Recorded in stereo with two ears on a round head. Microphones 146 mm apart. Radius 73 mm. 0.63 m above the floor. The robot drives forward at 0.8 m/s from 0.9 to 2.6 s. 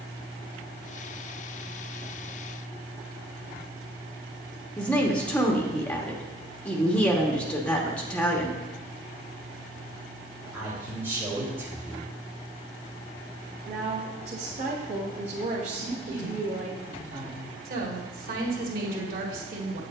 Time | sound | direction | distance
4.8 | a woman speaking | 10° left (ahead or behind) | 1.0 m
10.5 | a man speaking | 15° right (ahead or behind) | 3 m
13.7 | a woman speaking | 45° right (ahead or behind) | 0.9 m
15.8 | a woman speaking | 65° right (ahead or behind) | 2.5 m
17.6 | a woman speaking | 60° right (ahead or behind) | 1.7 m